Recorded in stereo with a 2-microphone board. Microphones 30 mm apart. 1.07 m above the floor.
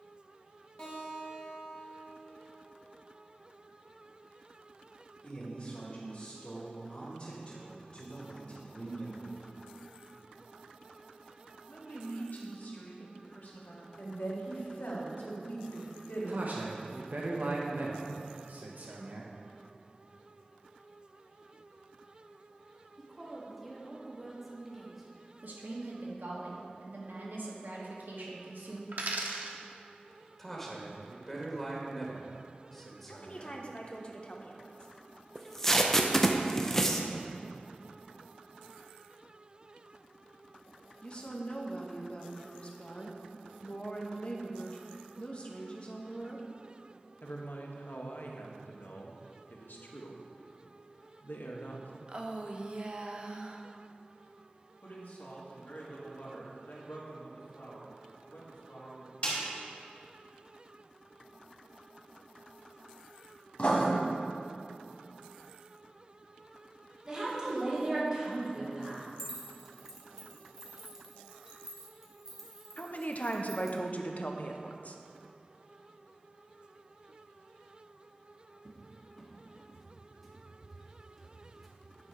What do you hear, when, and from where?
0.8 s a guitar: 40° left (ahead or behind), 1.9 m
5.2 s a man speaking: 30° left (ahead or behind), 1.6 m
11.7 s a woman speaking: 55° left (ahead or behind), 1.6 m
14.0 s a woman speaking: 75° left (ahead or behind), 1.8 m
16.3 s a man speaking: 60° right (ahead or behind), 0.8 m
23.0 s a woman speaking: 5° right (ahead or behind), 1.6 m
25.4 s a woman speaking: 80° right, 1.6 m
28.9 s a dropped coin: 60° right (ahead or behind), 0.8 m
30.4 s a man speaking: 10° left (ahead or behind), 1.3 m
33.1 s a woman speaking: 35° left (ahead or behind), 0.7 m
35.4 s tape being pulled: 15° left (ahead or behind), 0.6 m
41.0 s a woman speaking: 35° left (ahead or behind), 1.0 m
47.2 s a man speaking: 70° left (ahead or behind), 0.9 m
52.1 s a woman speaking: 35° right (ahead or behind), 0.7 m
54.8 s a man speaking: 60° left (ahead or behind), 1.8 m
59.2 s a snare drum: 40° left (ahead or behind), 2.5 m
63.6 s writing: 40° left (ahead or behind), 1.5 m
67.1 s a woman speaking: 20° right (ahead or behind), 2.5 m
69.2 s keys jangling: 10° right (ahead or behind), 1.2 m
72.8 s a woman speaking: 45° left (ahead or behind), 0.6 m
78.7 s a cupboard door: centre (ahead or behind), 1.1 m